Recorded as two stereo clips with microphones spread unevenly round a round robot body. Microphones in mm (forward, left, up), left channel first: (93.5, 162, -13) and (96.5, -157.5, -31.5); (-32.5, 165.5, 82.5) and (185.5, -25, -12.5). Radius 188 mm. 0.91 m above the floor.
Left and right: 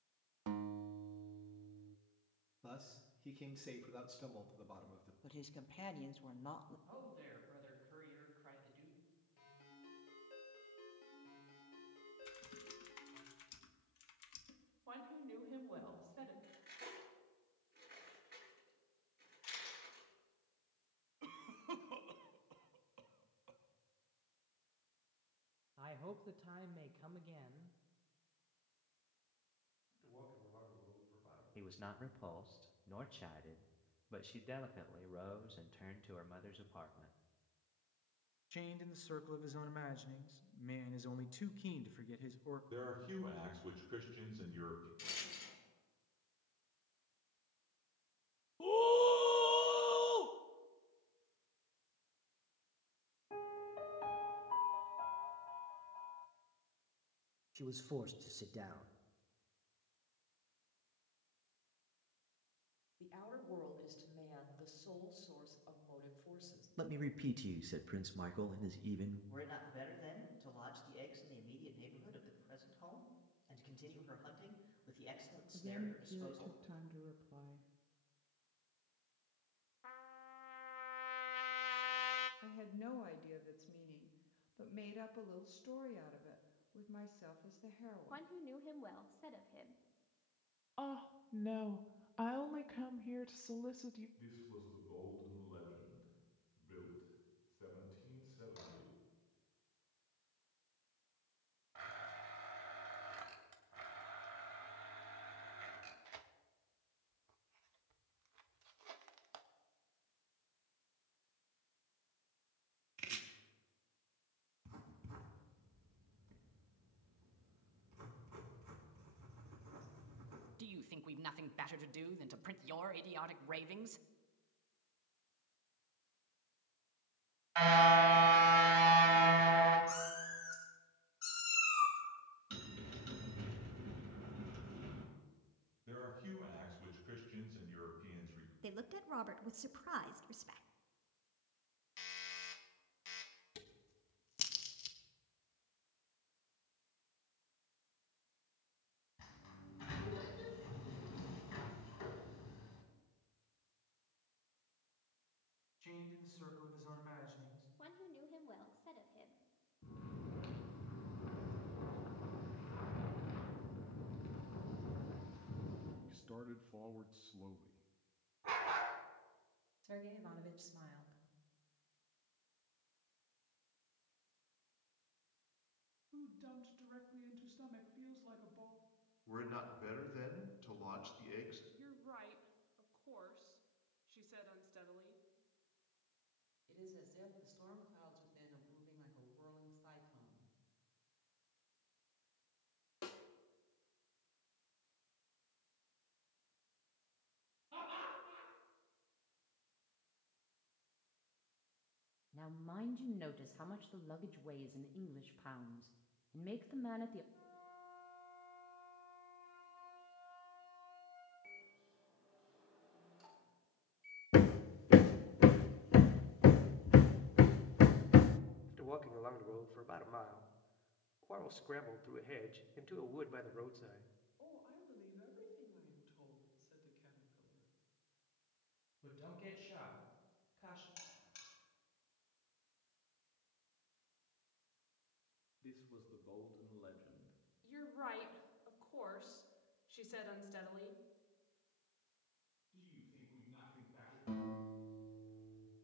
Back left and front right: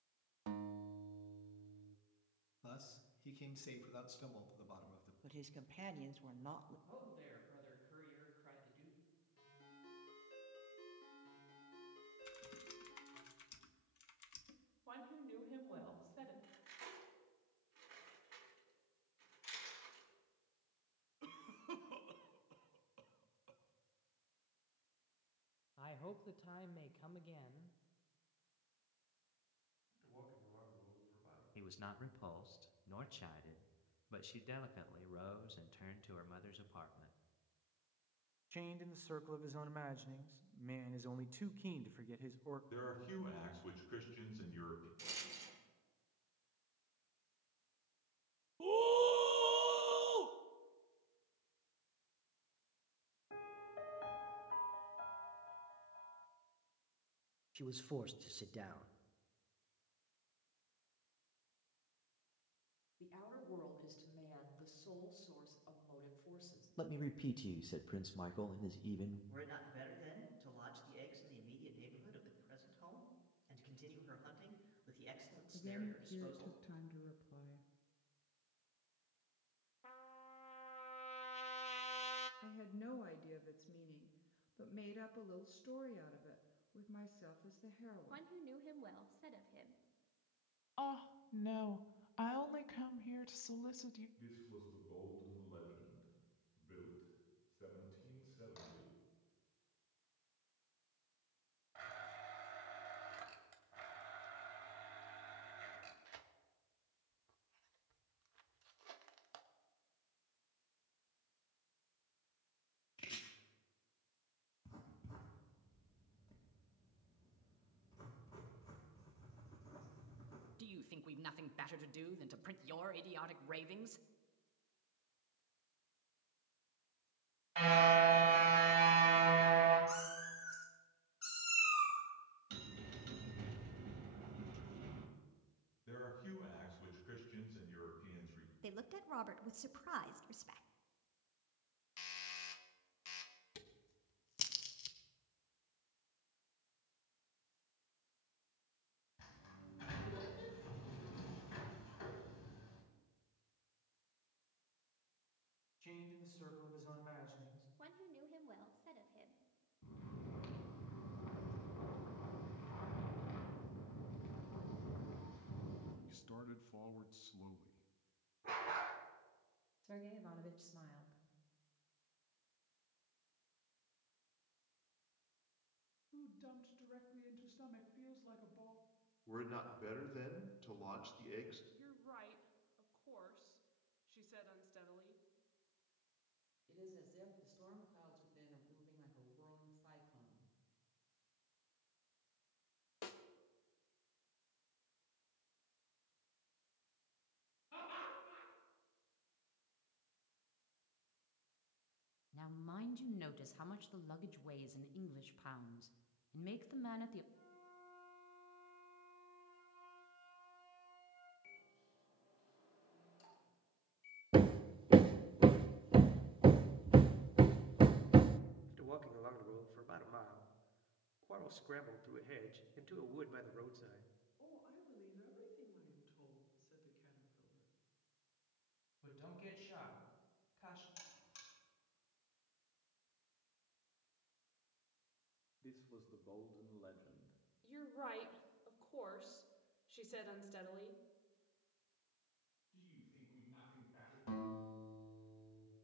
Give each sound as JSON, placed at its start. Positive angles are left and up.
{"t": 0.5, "sound": "a guitar", "azimuth_deg": -55, "distance_m": 0.7}
{"t": 2.6, "sound": "a man speaking", "azimuth_deg": -175, "distance_m": 1.3}
{"t": 5.2, "sound": "a woman speaking", "azimuth_deg": 15, "distance_m": 1.4}
{"t": 6.9, "sound": "a man speaking", "azimuth_deg": -110, "distance_m": 6.0}
{"t": 9.4, "sound": "a ringtone", "azimuth_deg": 100, "distance_m": 7.0}
{"t": 12.2, "sound": "typing on a keyboard", "azimuth_deg": 110, "distance_m": 1.1}
{"t": 14.9, "sound": "a woman speaking", "azimuth_deg": -80, "distance_m": 4.0}
{"t": 16.4, "sound": "cutlery clinking", "azimuth_deg": -30, "distance_m": 5.0}
{"t": 19.4, "sound": "a camera shutter", "azimuth_deg": 90, "distance_m": 8.5}
{"t": 21.2, "sound": "a cough", "azimuth_deg": -75, "distance_m": 1.3}
{"t": 25.8, "sound": "a man speaking", "azimuth_deg": -125, "distance_m": 0.6}
{"t": 29.9, "sound": "a man speaking", "azimuth_deg": 170, "distance_m": 6.0}
{"t": 31.6, "sound": "a man speaking", "azimuth_deg": 180, "distance_m": 0.7}
{"t": 38.5, "sound": "a man speaking", "azimuth_deg": 35, "distance_m": 0.9}
{"t": 42.7, "sound": "a man speaking", "azimuth_deg": -165, "distance_m": 1.8}
{"t": 45.0, "sound": "a rattle", "azimuth_deg": 40, "distance_m": 2.5}
{"t": 48.6, "sound": "a scream", "azimuth_deg": 15, "distance_m": 0.9}
{"t": 53.3, "sound": "a piano", "azimuth_deg": 160, "distance_m": 1.1}
{"t": 57.5, "sound": "a man speaking", "azimuth_deg": -35, "distance_m": 0.7}
{"t": 63.0, "sound": "a woman speaking", "azimuth_deg": 110, "distance_m": 2.5}
{"t": 66.8, "sound": "a man speaking", "azimuth_deg": -130, "distance_m": 0.6}
{"t": 69.3, "sound": "a man speaking", "azimuth_deg": 15, "distance_m": 4.5}
{"t": 75.5, "sound": "a woman speaking", "azimuth_deg": -155, "distance_m": 0.5}
{"t": 79.8, "sound": "a trumpet", "azimuth_deg": 65, "distance_m": 1.2}
{"t": 82.4, "sound": "a woman speaking", "azimuth_deg": 80, "distance_m": 1.0}
{"t": 88.1, "sound": "a woman speaking", "azimuth_deg": 5, "distance_m": 1.6}
{"t": 90.8, "sound": "a woman speaking", "azimuth_deg": 180, "distance_m": 0.5}
{"t": 94.2, "sound": "a man speaking", "azimuth_deg": 80, "distance_m": 7.5}
{"t": 98.6, "sound": "tapping", "azimuth_deg": 150, "distance_m": 8.0}
{"t": 101.8, "sound": "a blender", "azimuth_deg": -65, "distance_m": 2.0}
{"t": 106.0, "sound": "tearing paper", "azimuth_deg": -60, "distance_m": 0.8}
{"t": 113.0, "sound": "chopping", "azimuth_deg": -140, "distance_m": 1.0}
{"t": 114.7, "sound": "writing", "azimuth_deg": -135, "distance_m": 2.0}
{"t": 120.6, "sound": "a man speaking", "azimuth_deg": -70, "distance_m": 0.8}
{"t": 127.5, "sound": "a car horn", "azimuth_deg": -115, "distance_m": 3.5}
{"t": 129.9, "sound": "a cat meowing", "azimuth_deg": 100, "distance_m": 6.5}
{"t": 132.5, "sound": "a bell", "azimuth_deg": -50, "distance_m": 3.5}
{"t": 135.9, "sound": "a man speaking", "azimuth_deg": -155, "distance_m": 3.5}
{"t": 138.6, "sound": "a woman speaking", "azimuth_deg": -45, "distance_m": 1.0}
{"t": 142.0, "sound": "a doorbell", "azimuth_deg": 115, "distance_m": 1.0}
{"t": 143.6, "sound": "a crack", "azimuth_deg": 120, "distance_m": 1.1}
{"t": 149.2, "sound": "a sliding door", "azimuth_deg": 135, "distance_m": 2.0}
{"t": 155.8, "sound": "a man speaking", "azimuth_deg": 70, "distance_m": 8.0}
{"t": 157.8, "sound": "a woman speaking", "azimuth_deg": 20, "distance_m": 2.5}
{"t": 159.8, "sound": "snoring", "azimuth_deg": 145, "distance_m": 3.5}
{"t": 166.0, "sound": "a man speaking", "azimuth_deg": -175, "distance_m": 0.6}
{"t": 168.4, "sound": "a dog barking", "azimuth_deg": -115, "distance_m": 3.0}
{"t": 169.8, "sound": "a woman speaking", "azimuth_deg": -125, "distance_m": 1.7}
{"t": 176.1, "sound": "a woman speaking", "azimuth_deg": -150, "distance_m": 1.6}
{"t": 179.3, "sound": "a man speaking", "azimuth_deg": 60, "distance_m": 3.5}
{"t": 181.7, "sound": "a woman speaking", "azimuth_deg": -55, "distance_m": 1.6}
{"t": 186.7, "sound": "a woman speaking", "azimuth_deg": -110, "distance_m": 3.5}
{"t": 193.0, "sound": "a snare drum", "azimuth_deg": 145, "distance_m": 1.0}
{"t": 197.7, "sound": "laughter", "azimuth_deg": -165, "distance_m": 8.0}
{"t": 202.3, "sound": "a woman speaking", "azimuth_deg": 175, "distance_m": 0.6}
{"t": 207.3, "sound": "a flute", "azimuth_deg": 115, "distance_m": 8.5}
{"t": 211.4, "sound": "a microwave", "azimuth_deg": 180, "distance_m": 2.5}
{"t": 214.3, "sound": "hammering", "azimuth_deg": 35, "distance_m": 0.6}
{"t": 218.7, "sound": "a man speaking", "azimuth_deg": 5, "distance_m": 2.0}
{"t": 224.4, "sound": "a woman speaking", "azimuth_deg": 100, "distance_m": 4.0}
{"t": 229.0, "sound": "a woman speaking", "azimuth_deg": 160, "distance_m": 6.0}
{"t": 231.0, "sound": "a buzzer", "azimuth_deg": 135, "distance_m": 5.5}
{"t": 235.6, "sound": "a man speaking", "azimuth_deg": 55, "distance_m": 1.7}
{"t": 237.6, "sound": "a woman speaking", "azimuth_deg": 65, "distance_m": 2.5}
{"t": 242.7, "sound": "a man speaking", "azimuth_deg": 165, "distance_m": 8.5}
{"t": 244.3, "sound": "a guitar", "azimuth_deg": 160, "distance_m": 3.5}